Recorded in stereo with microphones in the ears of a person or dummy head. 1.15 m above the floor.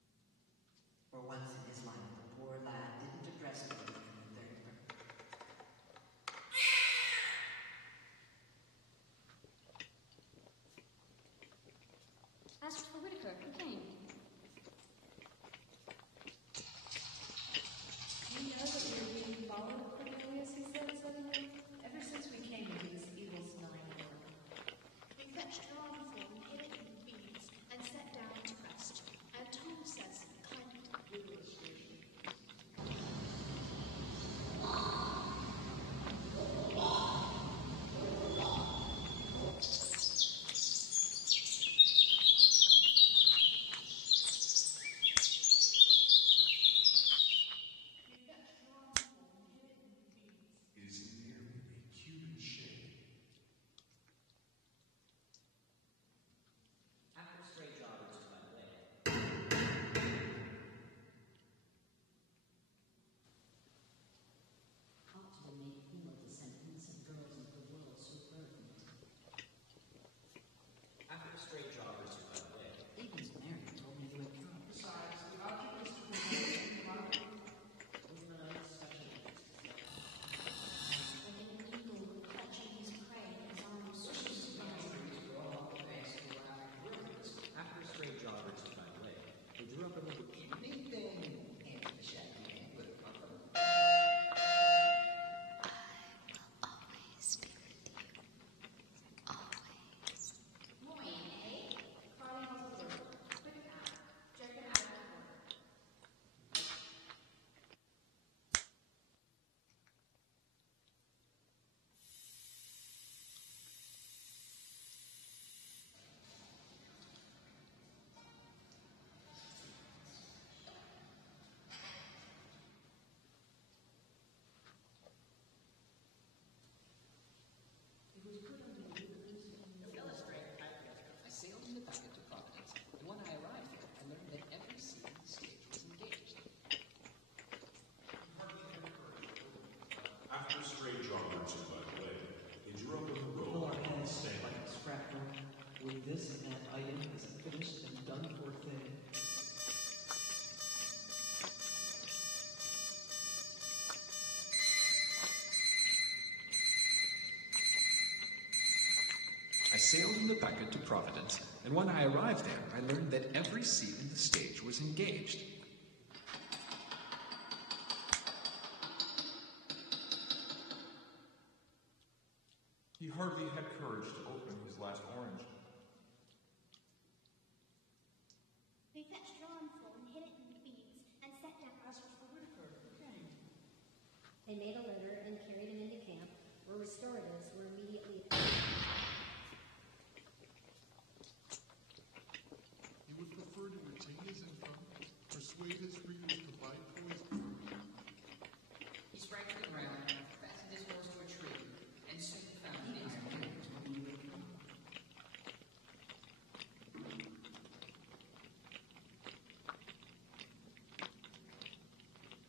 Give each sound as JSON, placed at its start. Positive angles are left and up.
{"t": 1.1, "sound": "a man speaking", "side_deg": -65, "distance_m": 3.5}
{"t": 3.7, "sound": "typing on a keyboard", "side_deg": 0, "distance_m": 0.6}
{"t": 6.5, "sound": "a baby crying", "side_deg": -40, "distance_m": 4.0}
{"t": 12.6, "sound": "a woman speaking", "side_deg": 20, "distance_m": 1.0}
{"t": 16.5, "sound": "typing on a keyboard", "side_deg": -40, "distance_m": 4.0}
{"t": 18.3, "sound": "a woman speaking", "side_deg": -50, "distance_m": 2.0}
{"t": 25.2, "sound": "a woman speaking", "side_deg": 40, "distance_m": 1.1}
{"t": 31.0, "sound": "a man speaking", "side_deg": -40, "distance_m": 3.0}
{"t": 32.8, "sound": "laughter", "side_deg": -75, "distance_m": 0.7}
{"t": 39.6, "sound": "a bird", "side_deg": 50, "distance_m": 0.8}
{"t": 48.1, "sound": "a woman speaking", "side_deg": -30, "distance_m": 3.0}
{"t": 50.7, "sound": "a man speaking", "side_deg": -55, "distance_m": 4.5}
{"t": 57.1, "sound": "a man speaking", "side_deg": -70, "distance_m": 1.6}
{"t": 59.0, "sound": "hammering", "side_deg": -70, "distance_m": 3.0}
{"t": 65.1, "sound": "a woman speaking", "side_deg": -65, "distance_m": 1.4}
{"t": 71.1, "sound": "a man speaking", "side_deg": 15, "distance_m": 3.0}
{"t": 73.0, "sound": "a man speaking", "side_deg": 20, "distance_m": 1.3}
{"t": 74.7, "sound": "a woman speaking", "side_deg": -70, "distance_m": 2.5}
{"t": 76.1, "sound": "a gasp", "side_deg": -45, "distance_m": 2.5}
{"t": 78.1, "sound": "a man speaking", "side_deg": -55, "distance_m": 1.3}
{"t": 79.8, "sound": "a squeak", "side_deg": 30, "distance_m": 1.6}
{"t": 81.2, "sound": "a woman speaking", "side_deg": -20, "distance_m": 4.0}
{"t": 84.0, "sound": "a man speaking", "side_deg": -25, "distance_m": 4.0}
{"t": 87.5, "sound": "a man speaking", "side_deg": -55, "distance_m": 0.8}
{"t": 90.3, "sound": "a man speaking", "side_deg": -35, "distance_m": 2.0}
{"t": 93.5, "sound": "a fire alarm", "side_deg": 20, "distance_m": 3.5}
{"t": 95.6, "sound": "whispering", "side_deg": -70, "distance_m": 0.6}
{"t": 100.8, "sound": "a woman speaking", "side_deg": -65, "distance_m": 2.5}
{"t": 106.5, "sound": "a snare drum", "side_deg": -50, "distance_m": 1.2}
{"t": 111.9, "sound": "a hiss", "side_deg": 5, "distance_m": 2.5}
{"t": 115.9, "sound": "whispering", "side_deg": 20, "distance_m": 4.5}
{"t": 121.7, "sound": "dishes clattering", "side_deg": -25, "distance_m": 4.0}
{"t": 128.1, "sound": "a woman speaking", "side_deg": -70, "distance_m": 2.0}
{"t": 129.8, "sound": "a man speaking", "side_deg": 45, "distance_m": 1.5}
{"t": 131.2, "sound": "a man speaking", "side_deg": 25, "distance_m": 0.9}
{"t": 138.2, "sound": "a man speaking", "side_deg": -85, "distance_m": 4.0}
{"t": 140.3, "sound": "a man speaking", "side_deg": -80, "distance_m": 2.5}
{"t": 143.4, "sound": "a man speaking", "side_deg": -35, "distance_m": 1.4}
{"t": 149.1, "sound": "an alarm clock", "side_deg": -5, "distance_m": 0.8}
{"t": 154.5, "sound": "an alarm", "side_deg": -85, "distance_m": 4.5}
{"t": 159.7, "sound": "a man speaking", "side_deg": -60, "distance_m": 0.6}
{"t": 166.1, "sound": "hammering", "side_deg": -45, "distance_m": 1.5}
{"t": 173.0, "sound": "a man speaking", "side_deg": 10, "distance_m": 1.0}
{"t": 178.9, "sound": "a woman speaking", "side_deg": -40, "distance_m": 1.1}
{"t": 181.8, "sound": "a woman speaking", "side_deg": -15, "distance_m": 2.5}
{"t": 184.5, "sound": "a woman speaking", "side_deg": -65, "distance_m": 0.5}
{"t": 188.3, "sound": "an explosion", "side_deg": -20, "distance_m": 1.1}
{"t": 193.1, "sound": "a man speaking", "side_deg": -85, "distance_m": 0.8}
{"t": 197.3, "sound": "knocking", "side_deg": -65, "distance_m": 1.6}
{"t": 199.1, "sound": "a man speaking", "side_deg": -50, "distance_m": 2.5}
{"t": 202.8, "sound": "a man speaking", "side_deg": -65, "distance_m": 2.5}
{"t": 206.9, "sound": "knocking", "side_deg": -45, "distance_m": 2.5}